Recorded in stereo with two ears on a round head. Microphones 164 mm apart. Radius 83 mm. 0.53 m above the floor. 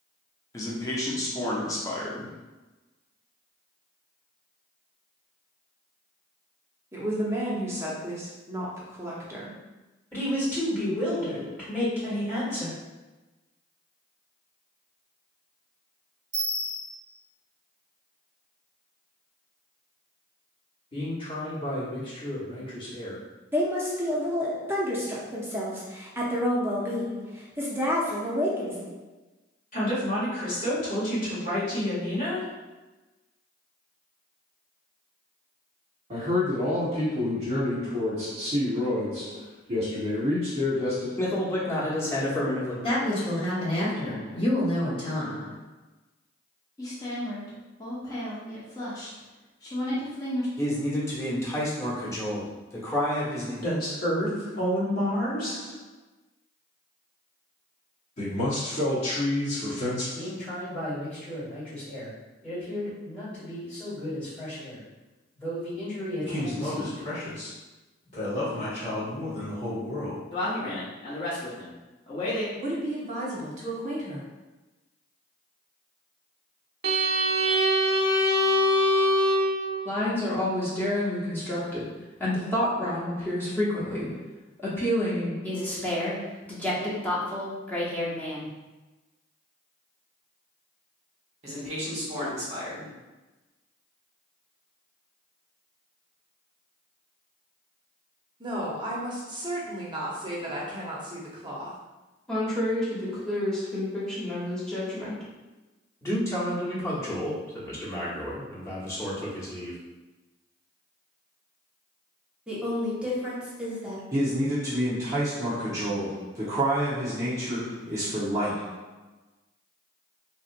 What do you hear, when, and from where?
0.5 s a man speaking: 20° left (ahead or behind), 0.6 m
6.9 s a woman speaking: 15° right (ahead or behind), 0.7 m
10.1 s a woman speaking: 10° left (ahead or behind), 1.9 m
16.3 s a bell: 5° right (ahead or behind), 1.8 m
20.9 s a man speaking: 30° left (ahead or behind), 1.0 m
23.5 s a woman speaking: 15° right (ahead or behind), 0.6 m
29.7 s a woman speaking: 45° left (ahead or behind), 1.7 m
36.1 s a man speaking: 35° right (ahead or behind), 1.4 m
41.2 s a man speaking: 15° left (ahead or behind), 0.9 m
42.8 s a woman speaking: 30° left (ahead or behind), 1.2 m
46.8 s a woman speaking: 20° left (ahead or behind), 0.7 m
50.6 s a man speaking: 15° left (ahead or behind), 1.0 m
53.6 s a woman speaking: 55° left (ahead or behind), 1.3 m
58.2 s a man speaking: 35° left (ahead or behind), 1.6 m
60.1 s a man speaking: 5° left (ahead or behind), 1.8 m
66.2 s a man speaking: 35° left (ahead or behind), 1.8 m
70.3 s a man speaking: 25° left (ahead or behind), 0.8 m
72.5 s a woman speaking: 40° right (ahead or behind), 0.9 m
76.8 s a violin: 60° right (ahead or behind), 0.6 m
79.8 s a woman speaking: 15° left (ahead or behind), 0.8 m
85.4 s a woman speaking: 10° left (ahead or behind), 0.7 m
91.4 s a man speaking: 35° right (ahead or behind), 1.3 m
98.4 s a woman speaking: 25° right (ahead or behind), 0.7 m
102.3 s a woman speaking: 5° left (ahead or behind), 1.1 m
106.0 s a man speaking: 15° left (ahead or behind), 1.0 m
112.5 s a woman speaking: 5° right (ahead or behind), 1.0 m
114.1 s a man speaking: 15° right (ahead or behind), 0.9 m